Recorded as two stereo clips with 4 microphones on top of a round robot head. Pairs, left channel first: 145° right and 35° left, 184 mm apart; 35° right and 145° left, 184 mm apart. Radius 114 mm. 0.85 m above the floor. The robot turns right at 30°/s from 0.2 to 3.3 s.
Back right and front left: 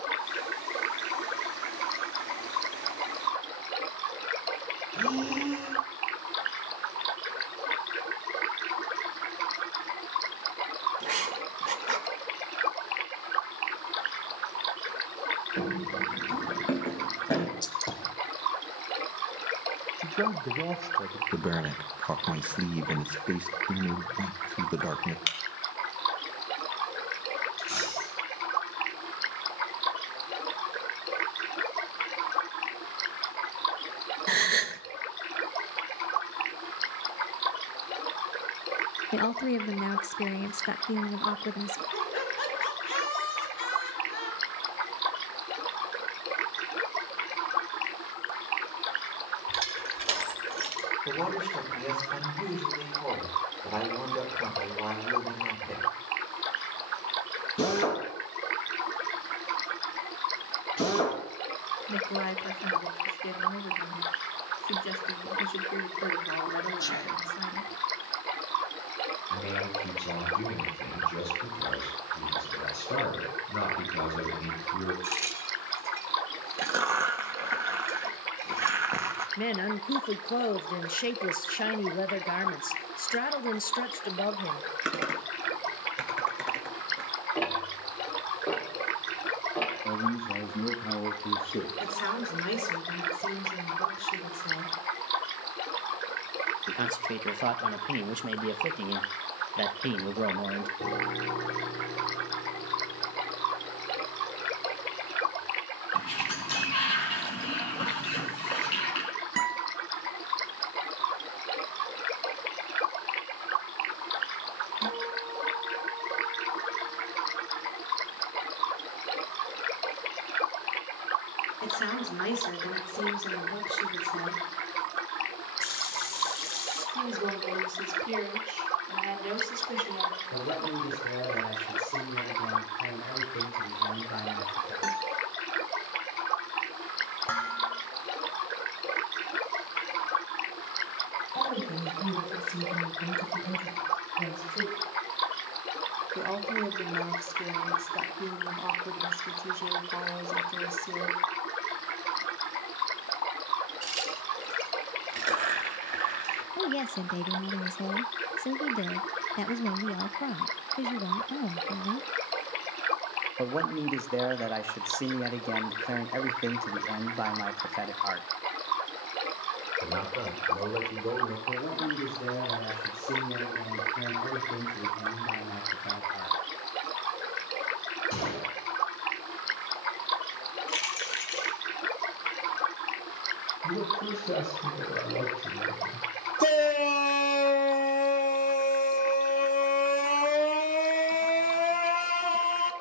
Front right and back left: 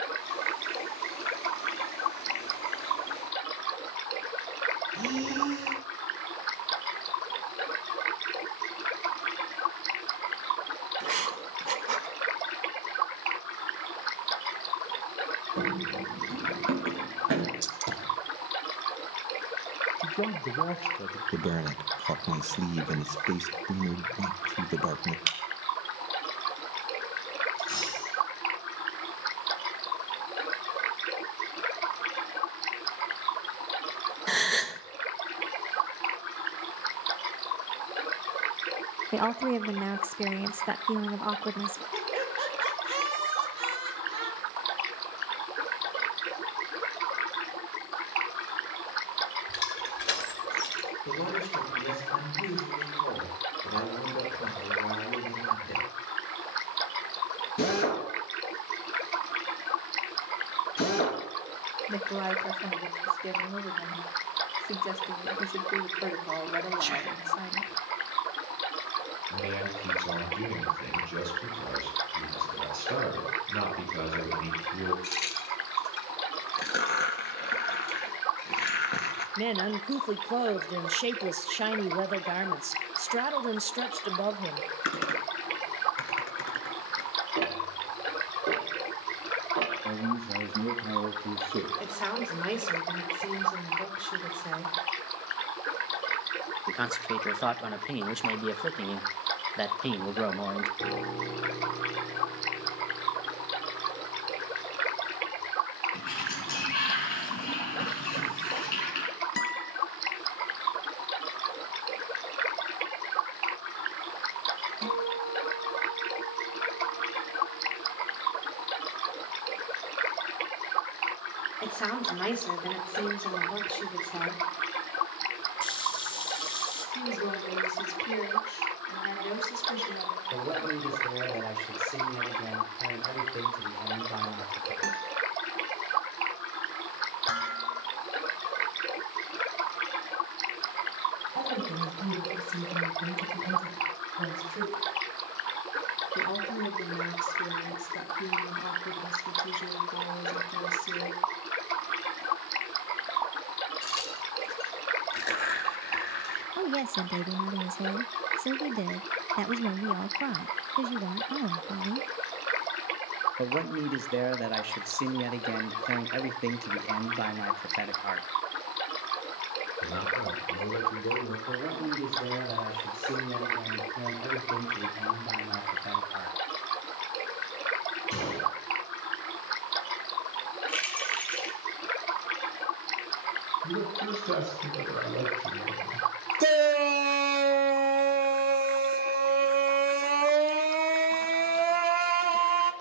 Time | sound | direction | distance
4.9 | breathing | 120° left | 2.5 m
11.0 | writing | 90° left | 1.3 m
15.6 | running footsteps | 165° left | 4.5 m
17.6 | a gunshot | 150° left | 1.1 m
20.0 | a man speaking | 20° right | 1.0 m
21.3 | a man speaking | 115° left | 1.0 m
25.3 | breaking glass | 170° right | 1.7 m
27.6 | a dropped coin | 105° right | 4 m
34.3 | a gasp | 50° left | 1.0 m
39.1 | a woman speaking | 140° right | 0.7 m
41.9 | laughter | 155° right | 5 m
49.5 | crushing | 20° right | 2.5 m
51.0 | a man speaking | 50° right | 4 m
57.6 | a drill | 80° right | 6 m
61.9 | a woman speaking | 145° right | 1.8 m
66.8 | whispering | 150° left | 1.0 m
69.3 | a man speaking | 175° right | 8.5 m
75.0 | a crack | 35° right | 1.6 m
79.4 | a woman speaking | 170° right | 1.0 m
84.8 | typing on a keyboard | 50° right | 2 m
87.3 | ticking | 135° left | 2.5 m
89.8 | a man speaking | 165° left | 1.6 m
91.8 | a woman speaking | 135° right | 2.5 m
96.7 | a man speaking | 55° left | 1.1 m
100.8 | a piano | 95° right | 3 m
105.9 | a sliding door | 80° right | 4.5 m
109.4 | a guitar | 15° right | 2.5 m
114.8 | a guitar | 160° right | 4.5 m
121.6 | a woman speaking | 120° right | 3 m
125.6 | a running tap | 100° right | 1.7 m
127.0 | a woman speaking | 10° right | 2.5 m
130.3 | a man speaking | 155° right | 4 m
134.8 | a guitar | 105° left | 2 m
137.3 | dishes clattering | 65° right | 1.7 m
141.3 | a woman speaking | 170° left | 7 m
146.2 | a woman speaking | 40° right | 2.0 m
151.2 | a pop | 145° right | 1.0 m
153.8 | a crack | 10° right | 2 m
156.6 | a woman speaking | 170° left | 0.6 m
163.4 | a man speaking | 110° left | 1.1 m
169.8 | a man speaking | 35° right | 4 m
171.5 | a man speaking | straight behind | 3 m
178.1 | a gunshot | 95° right | 8.5 m
180.7 | keys jangling | 120° right | 2.0 m
183.6 | a man speaking | 165° left | 3.5 m
186.4 | a shout | 175° left | 1.8 m